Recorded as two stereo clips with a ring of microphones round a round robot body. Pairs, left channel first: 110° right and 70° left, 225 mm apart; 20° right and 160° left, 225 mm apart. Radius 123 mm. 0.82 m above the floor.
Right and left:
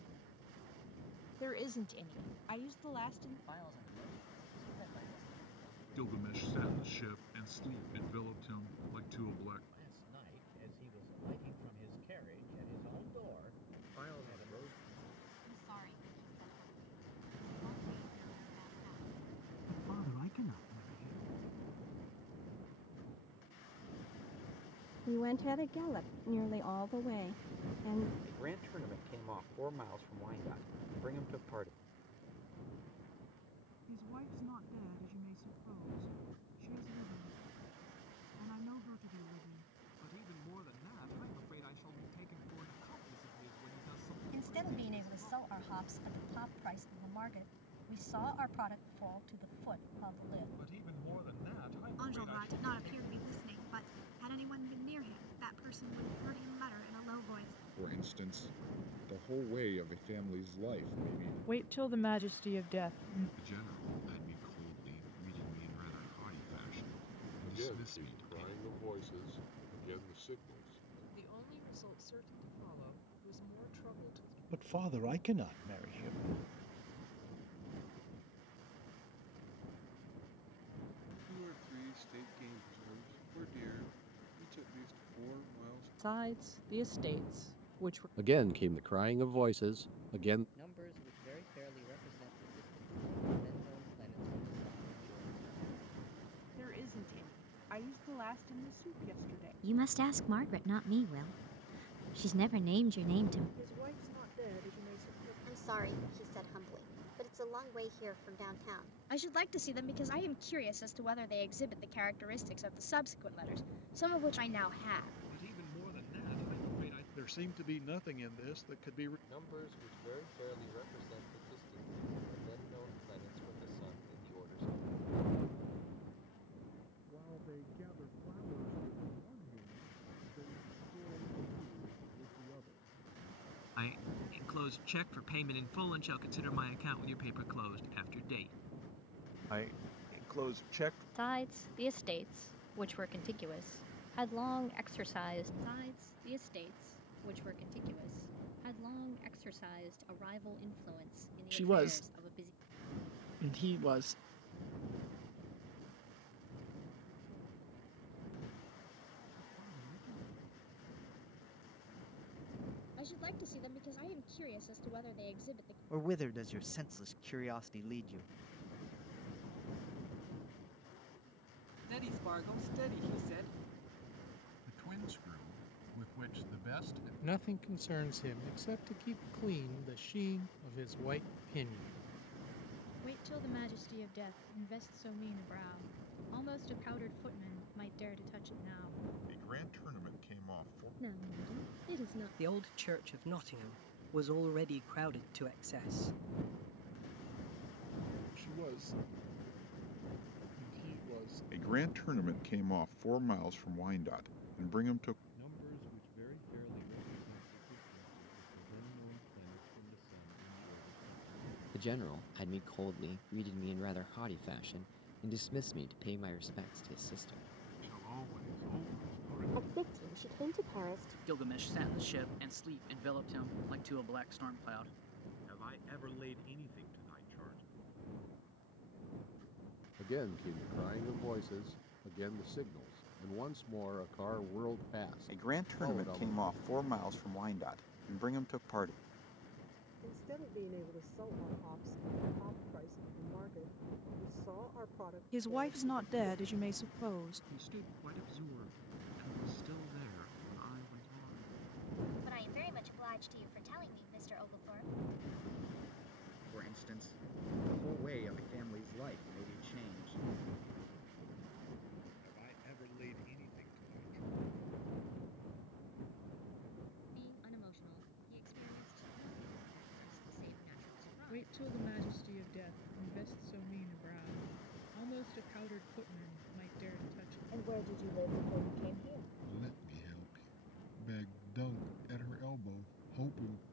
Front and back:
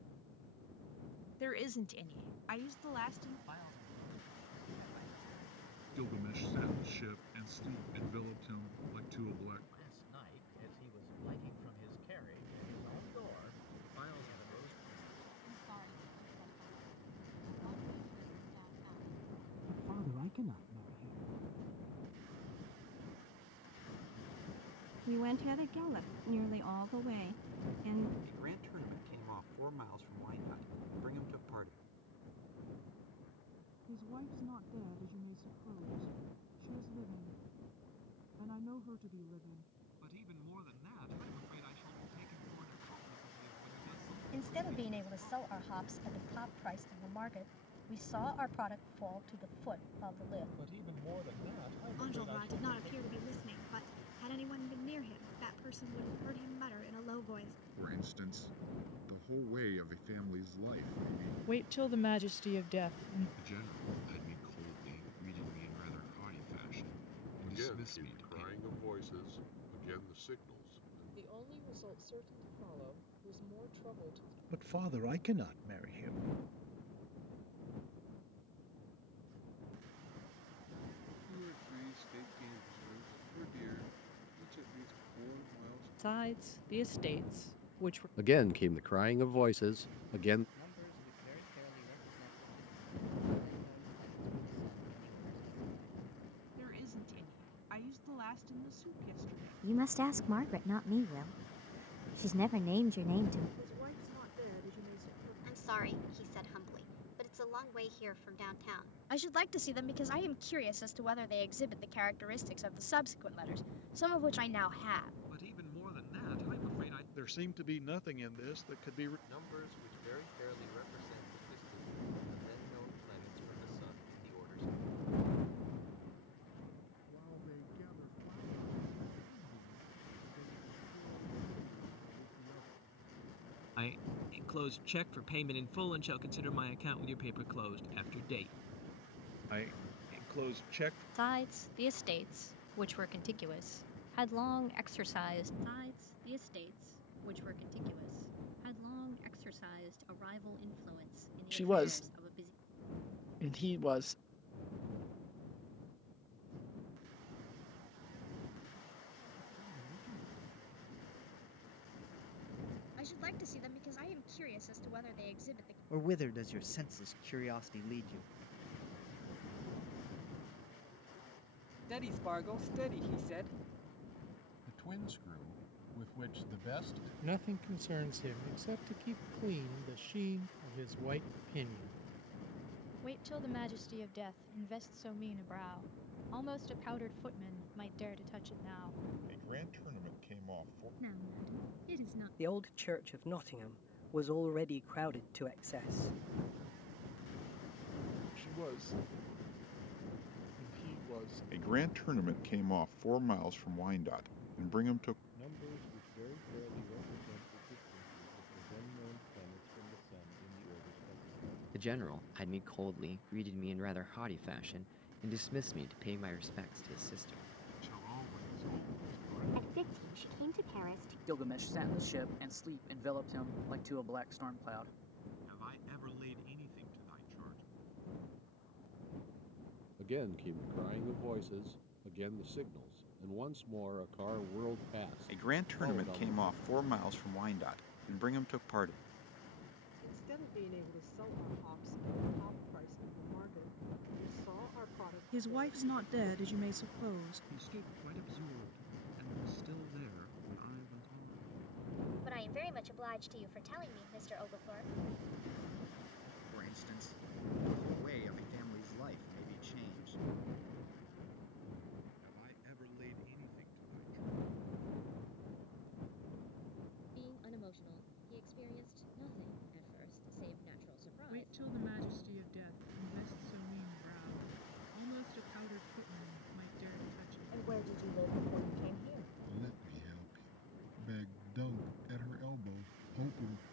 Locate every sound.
1.4 s a woman speaking: 40° right; by 3.4 s 45° right
3.5 s a man speaking: 175° left
6.0 s a man speaking: 155° right
9.7 s a man speaking: 10° left
14.0 s a man speaking: 30° right
15.4 s a woman speaking: 85° left
19.7 s a man speaking: 135° right
25.1 s a woman speaking: 175° left
28.2 s a man speaking: 150° left
33.9 s a woman speaking: 85° left
40.0 s a man speaking: 170° left
44.3 s a woman speaking: 65° left
50.6 s a man speaking: 135° right
52.0 s a woman speaking: 40° left
57.8 s a man speaking: 135° left
61.5 s a woman speaking: 35° right
63.4 s a man speaking: 75° right
67.5 s a man speaking: 50° right
71.1 s a woman speaking: 135° right
74.5 s a man speaking: 120° left
81.3 s a man speaking: 115° left
86.0 s a woman speaking: 5° left
88.2 s a man speaking: 15° left
90.5 s a man speaking: 25° right
96.6 s a woman speaking: 150° left
99.6 s a woman speaking: 80° left
103.6 s a woman speaking: 120° left
105.4 s a woman speaking: 10° right
109.1 s a woman speaking: 65° right
115.3 s a man speaking: 55° right
117.2 s a man speaking: 65° right
119.3 s a man speaking: 40° right
127.1 s a man speaking: 15° right
133.8 s a man speaking: 90° right
139.5 s a man speaking: 140° left
141.2 s a woman speaking: 25° right
145.6 s a woman speaking: 120° left
151.5 s a man speaking: 65° left
159.4 s a man speaking: 100° left
163.0 s a woman speaking: 40° right
165.9 s a man speaking: 25° right
171.9 s a man speaking: 70° left
174.7 s a man speaking: 50° left
177.2 s a man speaking: 155° right
183.0 s a woman speaking: 110° right
189.3 s a man speaking: 145° right
191.0 s a woman speaking: 140° left
192.4 s a man speaking: 60° left
198.4 s a man speaking: 60° left
201.5 s a man speaking: 70° right
205.3 s a man speaking: 85° right
211.7 s a man speaking: 125° right
217.8 s a man speaking: 15° right
219.6 s a woman speaking: 145° left
221.3 s a man speaking: 80° left
225.5 s a man speaking: 165° left
230.0 s a man speaking: 170° right
235.3 s a man speaking: 40° right
240.0 s a woman speaking: 10° right
245.3 s a woman speaking: 155° left
247.5 s a woman speaking: 110° left
252.2 s a woman speaking: 115° right
256.5 s a man speaking: 25° right
262.2 s a man speaking: 165° right
267.1 s a woman speaking: 95° right
271.3 s a woman speaking: 170° right
277.5 s a woman speaking: 50° right
279.5 s a man speaking: 160° right